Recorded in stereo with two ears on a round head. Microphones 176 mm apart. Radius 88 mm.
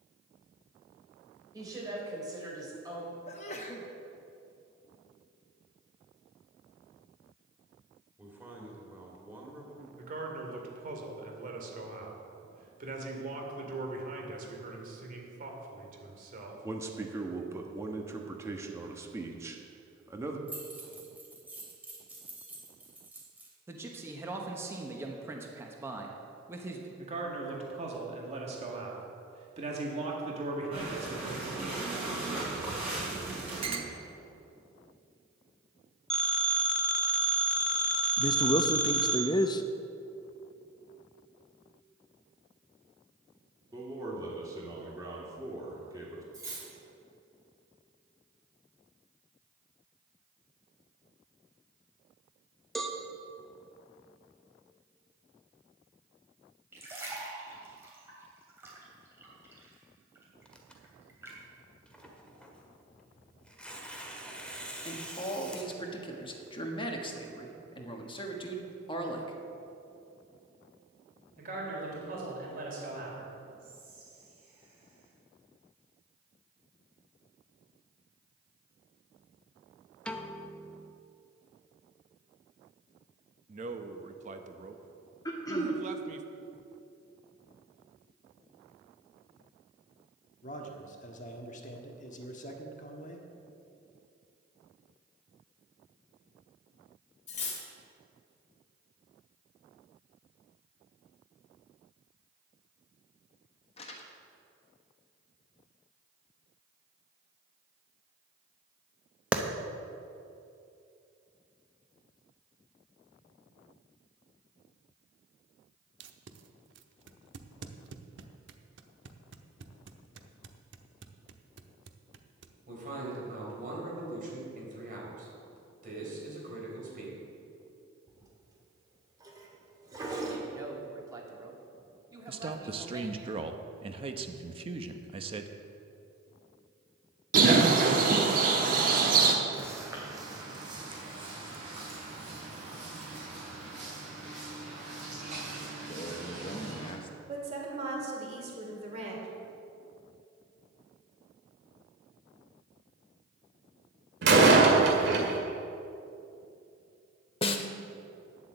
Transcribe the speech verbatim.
He should have considered his own. We find about one report. The gardener looked puzzled and let us go out. But as he locked the door behind us, we heard him singing thoughtfully to himself. One speaker will put one interpretation on a speech, another... The gypsy had often seen the young prince pass by, with his... The gardener looked puzzled and let us go out. But as he locked the door behind us... Mister Wilson thinks there is. The Lord let us in on the ground floor, gave us... In all these particulars, dramatic slavery and Roman servitude are alike. The gardener looked puzzled and let us go out. No, replied the rope. You've left me. Rogers, as I understand it, is your second, Conway? We find about one revolution in three hours. This is a critical speed. No, replied the rope. I stopped the strange girl and hid some confusion. I said, but seven miles to the eastward of the ranch.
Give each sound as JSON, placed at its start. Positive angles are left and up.
{"t": 1.5, "sound": "a woman speaking", "side_deg": -20, "distance_m": 3.5}
{"t": 3.3, "sound": "a sneeze", "side_deg": 35, "distance_m": 1.0}
{"t": 8.2, "sound": "a man speaking", "side_deg": -10, "distance_m": 2.5}
{"t": 10.0, "sound": "a man speaking", "side_deg": -45, "distance_m": 2.5}
{"t": 16.6, "sound": "a man speaking", "side_deg": -15, "distance_m": 1.2}
{"t": 20.5, "sound": "keys jangling", "side_deg": -10, "distance_m": 3.0}
{"t": 23.7, "sound": "a man speaking", "side_deg": -15, "distance_m": 1.1}
{"t": 27.0, "sound": "a man speaking", "side_deg": -35, "distance_m": 1.7}
{"t": 30.7, "sound": "breathing", "side_deg": -10, "distance_m": 4.5}
{"t": 33.6, "sound": "a clink", "side_deg": -30, "distance_m": 0.9}
{"t": 36.1, "sound": "a phone ringing", "side_deg": 5, "distance_m": 1.2}
{"t": 38.2, "sound": "a man speaking", "side_deg": 20, "distance_m": 0.5}
{"t": 43.7, "sound": "a man speaking", "side_deg": -20, "distance_m": 2.5}
{"t": 46.3, "sound": "cutlery clinking", "side_deg": -20, "distance_m": 4.0}
{"t": 52.8, "sound": "a cowbell", "side_deg": 0, "distance_m": 1.0}
{"t": 56.7, "sound": "a splash", "side_deg": -15, "distance_m": 3.0}
{"t": 60.5, "sound": "tearing paper", "side_deg": 5, "distance_m": 1.4}
{"t": 64.8, "sound": "a man speaking", "side_deg": 25, "distance_m": 1.4}
{"t": 71.4, "sound": "a man speaking", "side_deg": -50, "distance_m": 3.5}
{"t": 73.6, "sound": "whispering", "side_deg": -30, "distance_m": 3.0}
{"t": 80.0, "sound": "a piano", "side_deg": 5, "distance_m": 0.6}
{"t": 83.5, "sound": "a man speaking", "side_deg": -40, "distance_m": 0.9}
{"t": 85.2, "sound": "throat clearing", "side_deg": 20, "distance_m": 1.5}
{"t": 90.4, "sound": "a man speaking", "side_deg": 40, "distance_m": 1.4}
{"t": 97.3, "sound": "cutlery clinking", "side_deg": 40, "distance_m": 1.9}
{"t": 103.8, "sound": "crumpling", "side_deg": 30, "distance_m": 1.3}
{"t": 109.3, "sound": "a clap", "side_deg": -5, "distance_m": 0.8}
{"t": 116.0, "sound": "tape being pulled", "side_deg": -65, "distance_m": 0.8}
{"t": 122.7, "sound": "a man speaking", "side_deg": -45, "distance_m": 4.0}
{"t": 128.1, "sound": "a toilet flushing", "side_deg": -20, "distance_m": 1.9}
{"t": 130.5, "sound": "a man speaking", "side_deg": -20, "distance_m": 1.9}
{"t": 132.3, "sound": "a man speaking", "side_deg": -30, "distance_m": 0.8}
{"t": 137.3, "sound": "a bird", "side_deg": -45, "distance_m": 1.4}
{"t": 139.5, "sound": "footsteps", "side_deg": -10, "distance_m": 1.9}
{"t": 145.9, "sound": "a man speaking", "side_deg": 30, "distance_m": 1.0}
{"t": 147.3, "sound": "a woman speaking", "side_deg": -35, "distance_m": 2.5}
{"t": 154.2, "sound": "a door slam", "side_deg": -65, "distance_m": 1.7}
{"t": 157.4, "sound": "a snare drum", "side_deg": 30, "distance_m": 0.7}